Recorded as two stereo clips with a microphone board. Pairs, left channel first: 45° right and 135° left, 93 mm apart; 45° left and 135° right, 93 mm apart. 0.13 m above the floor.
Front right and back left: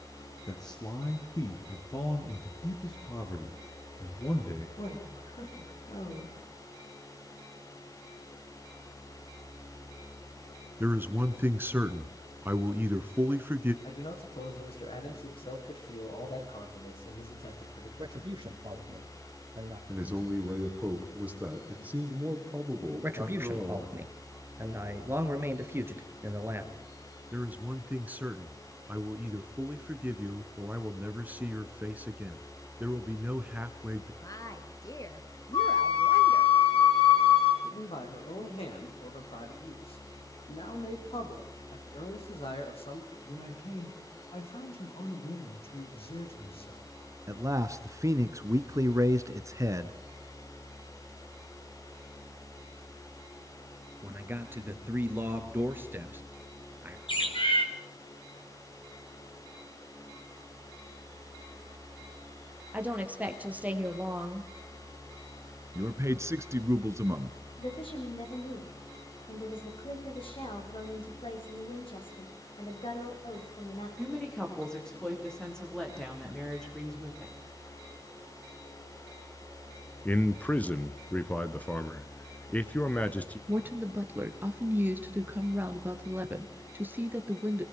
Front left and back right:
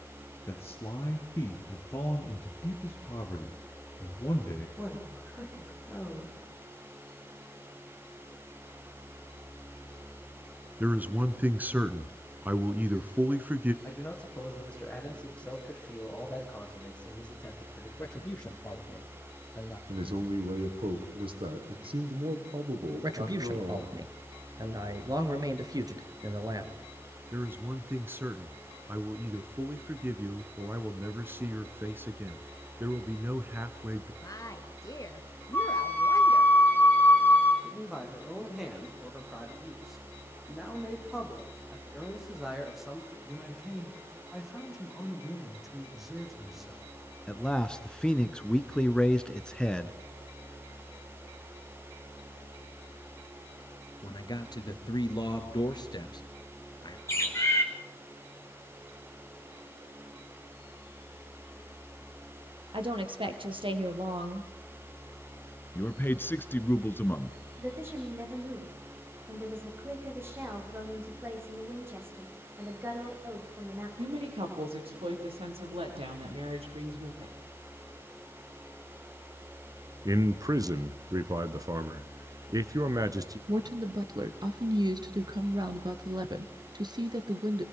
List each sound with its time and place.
0.5 s a man speaking: 10° right, 2.5 m
4.8 s a woman speaking: 50° right, 9 m
10.8 s a man speaking: 175° left, 1.5 m
13.8 s a man speaking: 30° right, 8 m
18.0 s a man speaking: 110° left, 2.5 m
19.9 s a man speaking: 150° right, 5 m
23.0 s a man speaking: 170° right, 2.5 m
27.3 s a man speaking: 170° right, 1.5 m
34.2 s a woman speaking: straight ahead, 2.5 m
35.5 s a flute: 25° right, 4.5 m
37.6 s a man speaking: 50° right, 6 m
43.2 s a man speaking: 45° right, 7 m
47.3 s a man speaking: 120° left, 1.3 m
54.0 s a man speaking: 70° left, 2.5 m
57.1 s a bird: 15° right, 2.5 m
62.7 s a woman speaking: 150° right, 3 m
65.8 s a man speaking: 100° left, 1.3 m
67.6 s a woman speaking: 70° right, 7 m
74.0 s a woman speaking: 130° right, 7 m
80.0 s a man speaking: 110° right, 1.3 m
83.5 s a woman speaking: 160° right, 1.9 m